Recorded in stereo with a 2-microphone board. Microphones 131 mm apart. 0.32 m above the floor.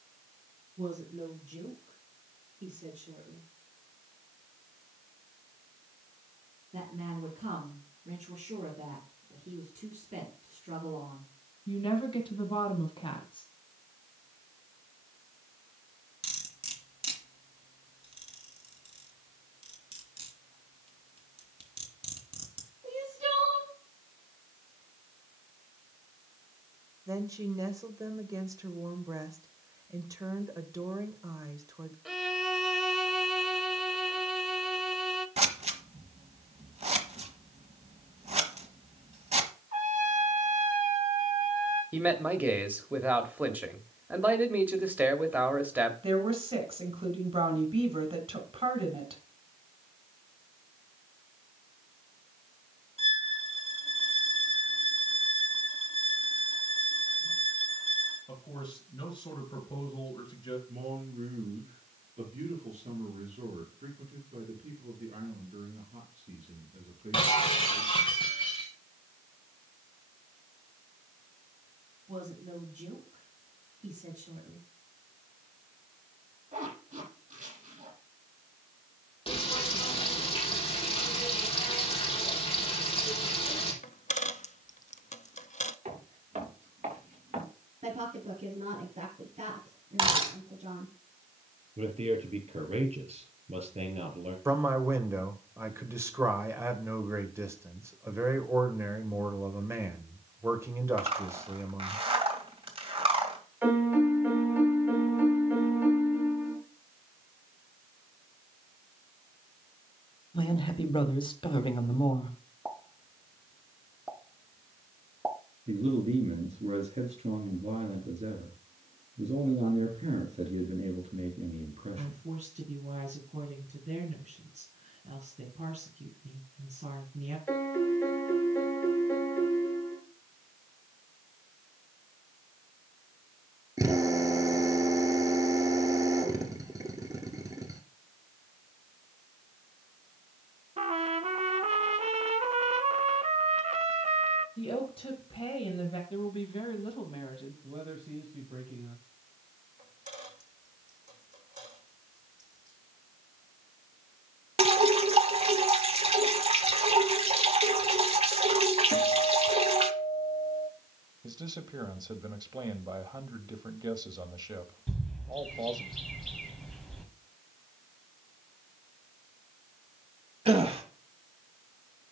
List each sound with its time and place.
0.8 s a woman speaking: 75° right (ahead or behind), 5 m; by 3.5 s 70° right (ahead or behind), 6 m
6.7 s a woman speaking: 70° right (ahead or behind), 4 m
11.7 s a woman speaking: 40° left (ahead or behind), 2.5 m
16.2 s cutlery clinking: 50° right (ahead or behind), 2.5 m
22.8 s crying: 70° right (ahead or behind), 4 m
27.1 s a woman speaking: 25° right (ahead or behind), 1.3 m
32.0 s a violin: 5° right (ahead or behind), 0.8 m
35.4 s scissors: 60° right (ahead or behind), 1.2 m
39.7 s a trumpet: 90° right, 2.5 m
41.9 s a man speaking: 15° right (ahead or behind), 1.5 m
46.0 s a woman speaking: 55° right (ahead or behind), 3.5 m
53.0 s a violin: 55° left (ahead or behind), 4 m
58.3 s a man speaking: 35° left (ahead or behind), 4 m
60.7 s a man speaking: 75° right (ahead or behind), 4 m
67.1 s breaking glass: 40° left (ahead or behind), 4 m
72.1 s a woman speaking: 75° right (ahead or behind), 6.5 m
76.5 s a zipper: 85° right, 6.5 m
79.3 s frying: 45° left (ahead or behind), 3.5 m
83.8 s a dropped coin: 80° left, 0.6 m
85.8 s footsteps: 80° right, 5.5 m; by 87.5 s 85° right, 5.5 m
87.8 s a woman speaking: 65° right (ahead or behind), 5.5 m
90.0 s a camera shutter: 50° right (ahead or behind), 2.5 m
91.8 s a man speaking: 60° right (ahead or behind), 5.5 m
94.5 s a man speaking: 20° right (ahead or behind), 1.6 m
101.0 s a zipper: 50° right (ahead or behind), 2 m
103.6 s a piano: 15° right (ahead or behind), 2.5 m
110.3 s a man speaking: 45° left (ahead or behind), 1.5 m
112.7 s a pop: 10° right (ahead or behind), 0.7 m
115.7 s a man speaking: 60° right (ahead or behind), 6 m
122.0 s a woman speaking: 65° right (ahead or behind), 4.5 m
127.5 s a piano: 15° left (ahead or behind), 2.5 m
133.8 s a drill: 30° right (ahead or behind), 2 m
140.8 s a trumpet: 60° right (ahead or behind), 0.6 m
144.6 s a woman speaking: 45° left (ahead or behind), 4.5 m
146.1 s a woman speaking: 45° left (ahead or behind), 2.5 m
147.6 s a man speaking: 60° right (ahead or behind), 2.5 m
149.8 s a dropped coin: 80° right, 6 m
154.6 s dripping: 55° right (ahead or behind), 0.8 m
158.9 s a guitar: 65° left (ahead or behind), 3.5 m
161.2 s a man speaking: 35° right (ahead or behind), 1.2 m
164.9 s a bird: 5° left (ahead or behind), 1.6 m
170.4 s a gasp: 50° right (ahead or behind), 1.3 m